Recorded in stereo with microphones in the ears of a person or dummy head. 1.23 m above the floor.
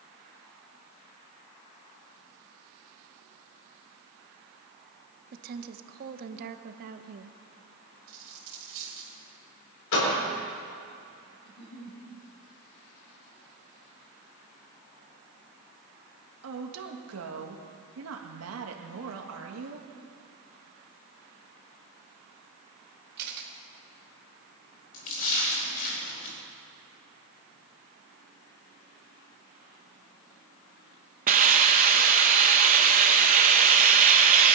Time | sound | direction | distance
5.3 | a woman speaking | 50° right (ahead or behind) | 1.0 m
8.1 | a dropped coin | 70° right (ahead or behind) | 3 m
9.9 | a door slam | 70° left (ahead or behind) | 3.5 m
11.4 | a giggle | 80° left | 3.5 m
16.4 | a woman speaking | 75° right (ahead or behind) | 1.8 m
23.2 | a camera shutter | 55° right (ahead or behind) | 1.7 m
24.9 | a splash | 45° left (ahead or behind) | 4 m
31.3 | a hiss | 40° right (ahead or behind) | 1.2 m